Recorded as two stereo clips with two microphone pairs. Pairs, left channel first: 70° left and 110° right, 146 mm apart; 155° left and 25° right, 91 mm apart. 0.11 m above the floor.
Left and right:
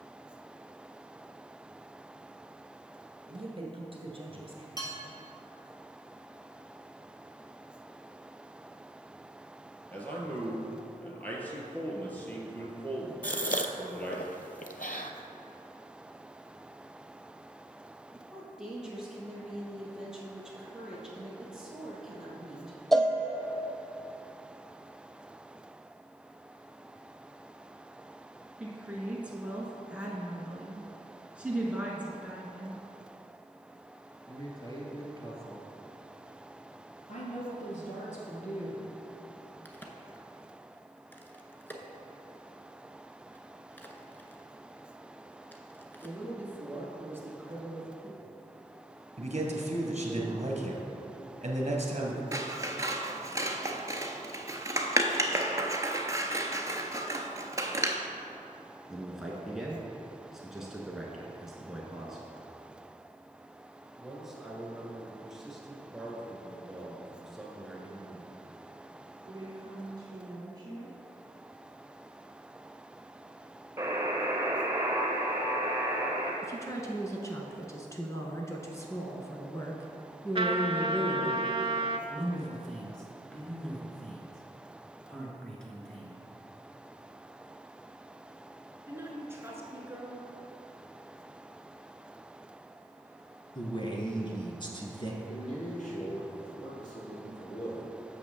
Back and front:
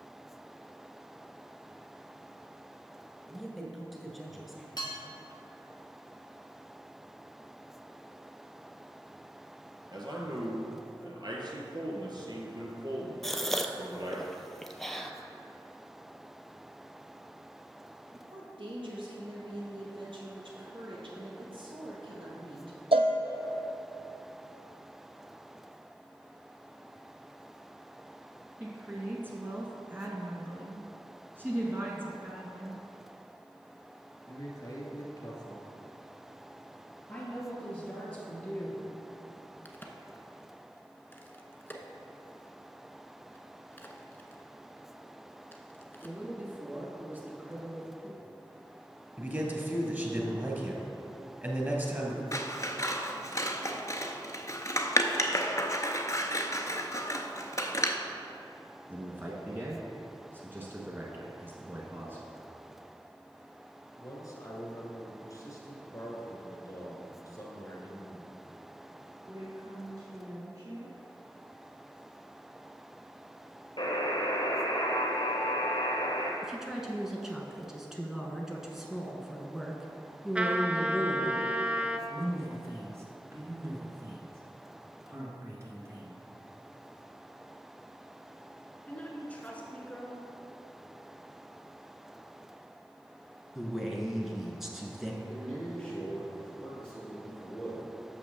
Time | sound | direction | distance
3.3 | a woman speaking | 115° right | 1.4 m
4.8 | dishes clattering | 130° left | 1.6 m
9.9 | a man speaking | 10° right | 1.8 m
13.2 | a gasp | 70° left | 0.5 m
18.1 | a woman speaking | 25° right | 2.5 m
22.9 | a cowbell | 20° right | 0.7 m
28.6 | a woman speaking | 45° right | 1.1 m
34.3 | a man speaking | 125° left | 1.9 m
37.1 | a woman speaking | 80° left | 2 m
39.6 | a crack | 130° left | 0.8 m
46.0 | a man speaking | 65° right | 1.6 m
49.2 | a man speaking | 90° right | 1.8 m
52.3 | scissors | 170° right | 0.7 m
58.9 | a man speaking | 35° right | 1.1 m
64.0 | a man speaking | 165° left | 1.7 m
69.2 | a woman speaking | 60° right | 2.5 m
73.8 | a buzzer | straight behind | 1.1 m
76.4 | a woman speaking | 55° left | 1.1 m
80.3 | a trumpet | 105° right | 0.5 m
82.1 | a man speaking | 15° right | 1.8 m
88.9 | a woman speaking | 155° right | 1.3 m
93.5 | a man speaking | 60° left | 1.2 m
95.2 | a man speaking | 75° left | 2.5 m